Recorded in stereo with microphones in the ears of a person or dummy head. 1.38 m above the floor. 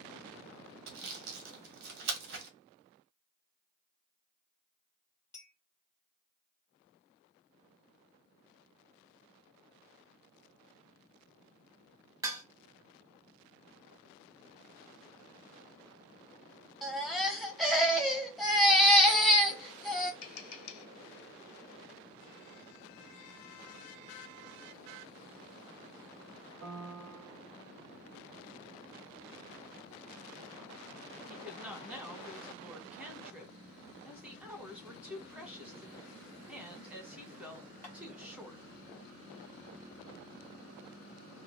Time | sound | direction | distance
0.9 | sawing | 60° right (ahead or behind) | 1.3 m
5.3 | a clink | 25° left (ahead or behind) | 1.4 m
12.2 | dishes clattering | 10° right (ahead or behind) | 0.6 m
16.8 | a baby crying | 5° left (ahead or behind) | 0.7 m
20.2 | tapping | 85° left | 1.3 m
26.6 | a piano | 50° right (ahead or behind) | 1.0 m
31.3 | a woman speaking | 10° right (ahead or behind) | 1.0 m
37.8 | tapping | 20° left (ahead or behind) | 1.5 m